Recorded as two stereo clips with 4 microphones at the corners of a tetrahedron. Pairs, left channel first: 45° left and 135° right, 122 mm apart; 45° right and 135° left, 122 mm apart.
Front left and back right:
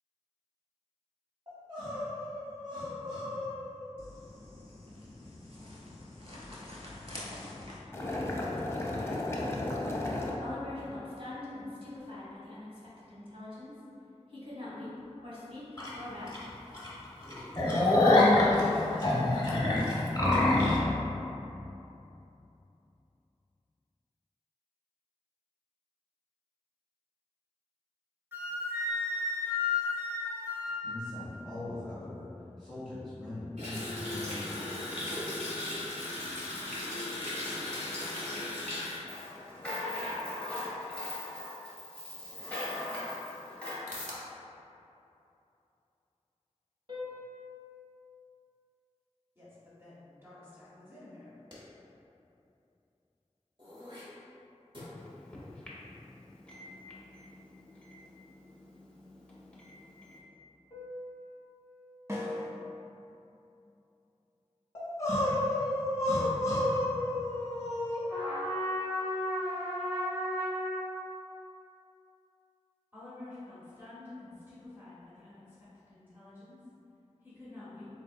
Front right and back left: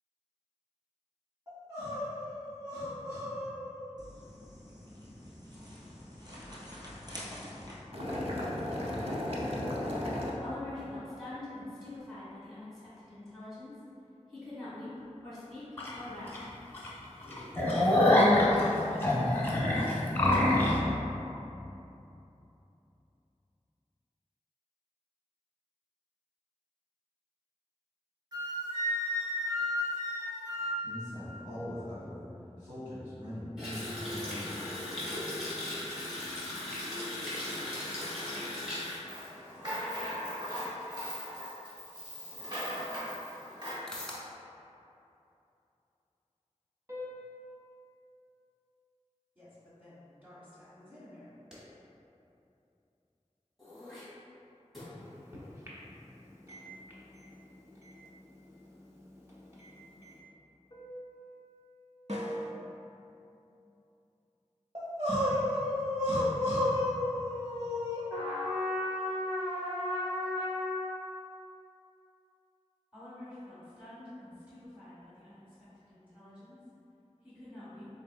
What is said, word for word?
Oliver felt stunned and stupefied by the unexpected intelligence. He could not weep, or speak, or run. Inside, all was uproar. Soldiers running, wounded, and dead. Yes, but then Darmstadt was in America. Oliver felt stunned and stupefied by the unexpected intelligence. He could not weep,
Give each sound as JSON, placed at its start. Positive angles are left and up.
{"t": 1.5, "sound": "crying", "azimuth_deg": -175, "distance_m": 1.8}
{"t": 4.0, "sound": "crumpling", "azimuth_deg": -170, "distance_m": 0.8}
{"t": 7.9, "sound": "boiling", "azimuth_deg": 110, "distance_m": 0.5}
{"t": 10.4, "sound": "a woman speaking", "azimuth_deg": -135, "distance_m": 1.9}
{"t": 15.8, "sound": "chewing", "azimuth_deg": 15, "distance_m": 0.9}
{"t": 28.3, "sound": "a flute", "azimuth_deg": 160, "distance_m": 0.7}
{"t": 30.8, "sound": "a man speaking", "azimuth_deg": 130, "distance_m": 1.2}
{"t": 33.6, "sound": "a running tap", "azimuth_deg": -140, "distance_m": 1.7}
{"t": 39.1, "sound": "a rattle", "azimuth_deg": 120, "distance_m": 1.4}
{"t": 43.9, "sound": "a pop", "azimuth_deg": -130, "distance_m": 0.8}
{"t": 46.9, "sound": "a piano", "azimuth_deg": -165, "distance_m": 0.7}
{"t": 49.4, "sound": "a woman speaking", "azimuth_deg": 180, "distance_m": 1.4}
{"t": 51.5, "sound": "a clap", "azimuth_deg": -145, "distance_m": 1.0}
{"t": 53.6, "sound": "throat clearing", "azimuth_deg": -135, "distance_m": 1.5}
{"t": 55.0, "sound": "a microwave", "azimuth_deg": 115, "distance_m": 0.7}
{"t": 60.7, "sound": "a piano", "azimuth_deg": 0, "distance_m": 0.6}
{"t": 62.1, "sound": "a snare drum", "azimuth_deg": 160, "distance_m": 0.5}
{"t": 64.8, "sound": "crying", "azimuth_deg": 105, "distance_m": 1.0}
{"t": 68.1, "sound": "a trumpet", "azimuth_deg": 175, "distance_m": 1.3}
{"t": 72.9, "sound": "a woman speaking", "azimuth_deg": -175, "distance_m": 1.5}